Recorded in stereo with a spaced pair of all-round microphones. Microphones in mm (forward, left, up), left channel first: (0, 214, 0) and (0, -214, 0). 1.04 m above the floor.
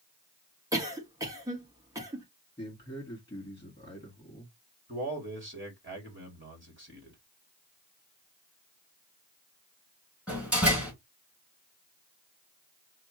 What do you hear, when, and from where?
0.7 s a cough: 10° right (ahead or behind), 2 m
2.6 s a man speaking: 10° left (ahead or behind), 2 m
4.9 s a man speaking: 25° right (ahead or behind), 2.5 m
10.3 s a door slam: 5° right (ahead or behind), 3.5 m